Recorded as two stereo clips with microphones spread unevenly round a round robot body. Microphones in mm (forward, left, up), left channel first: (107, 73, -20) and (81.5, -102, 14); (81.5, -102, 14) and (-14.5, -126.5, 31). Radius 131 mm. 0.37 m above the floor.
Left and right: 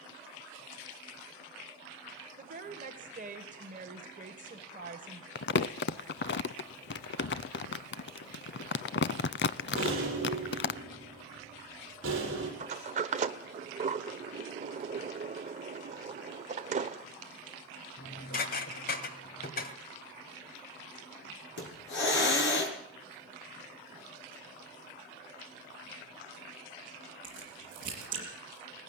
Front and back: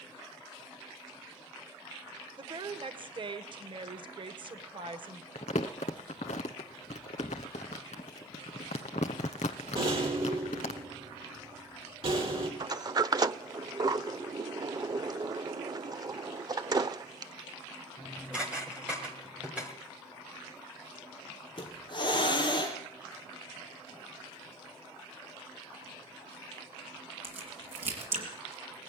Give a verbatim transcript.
The very next day, to Mary's great surprise and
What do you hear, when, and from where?
2.4 s a woman speaking: 150° right, 1.4 m
5.3 s crumpling: 55° left, 0.6 m
9.8 s a rattle: 140° right, 6 m
12.6 s a sliding door: 135° right, 0.6 m
18.0 s dishes clattering: 105° left, 1.4 m
21.6 s a hiss: 80° left, 3 m
27.2 s a crack: 160° right, 5.5 m